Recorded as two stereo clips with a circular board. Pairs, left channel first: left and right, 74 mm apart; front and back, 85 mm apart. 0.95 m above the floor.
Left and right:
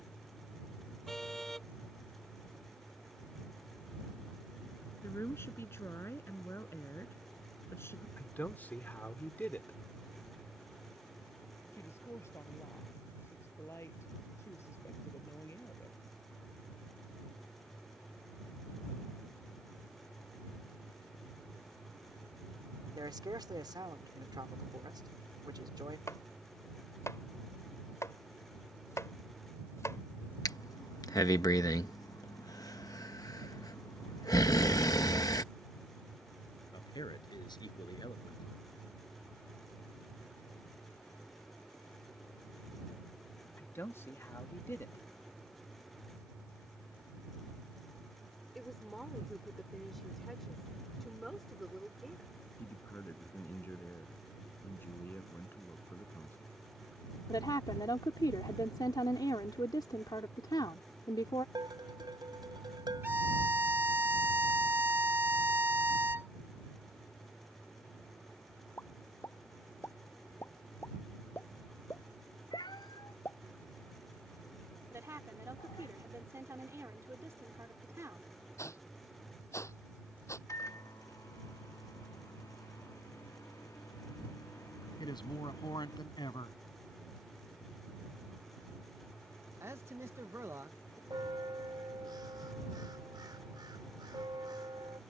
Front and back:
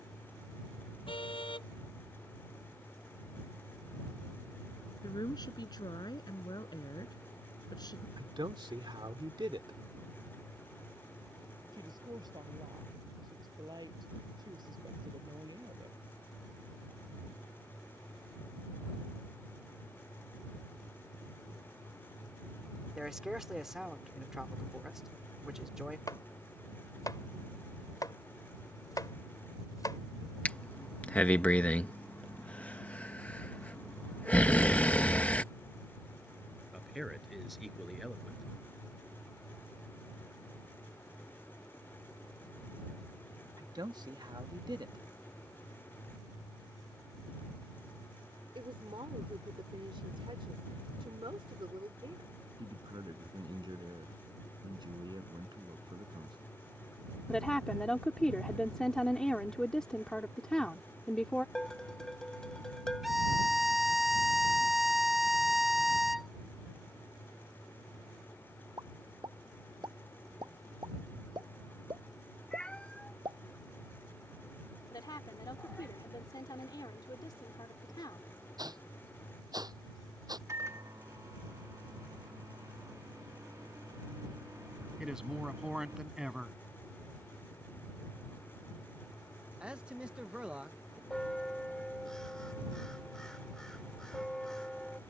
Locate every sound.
1.1 s a car horn: 5° left
5.0 s a woman speaking: 35° left
8.2 s a man speaking: 155° left
11.7 s a woman speaking: 145° left
22.9 s a man speaking: 95° right
26.1 s chopping: 45° left
30.4 s breathing: 70° left
36.7 s a man speaking: 90° left
43.6 s a man speaking: 145° left
48.5 s a woman speaking: straight behind
52.6 s a man speaking: 155° left
57.3 s a woman speaking: 80° left
61.5 s dishes clattering: 85° right
63.0 s a violin: 95° right
68.8 s a pop: 145° left
72.5 s a cat meowing: 80° left
74.9 s a woman speaking: 35° right
78.6 s a whoosh: 140° left
80.5 s a microwave: 130° left
85.0 s a man speaking: 95° left
89.6 s a man speaking: 110° right
91.1 s a bell: 85° right